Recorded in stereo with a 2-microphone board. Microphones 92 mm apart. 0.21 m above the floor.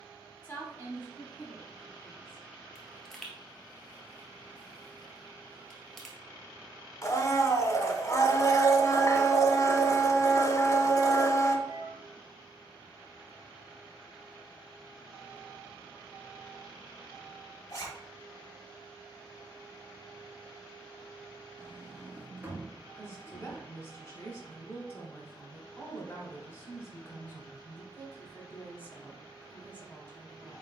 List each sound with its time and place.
0.4 s a woman speaking: 20° left (ahead or behind), 1.0 m; by 2.4 s 15° left (ahead or behind), 2.5 m
2.8 s a pop: 5° left (ahead or behind), 1.3 m
7.0 s a blender: 35° left (ahead or behind), 0.6 m
11.7 s a flute: 50° right (ahead or behind), 1.2 m
17.7 s a zipper: 35° left (ahead or behind), 1.7 m
21.6 s a sliding door: 20° right (ahead or behind), 1.6 m
23.0 s a woman speaking: 25° left (ahead or behind), 1.2 m
27.9 s a woman speaking: 20° left (ahead or behind), 1.1 m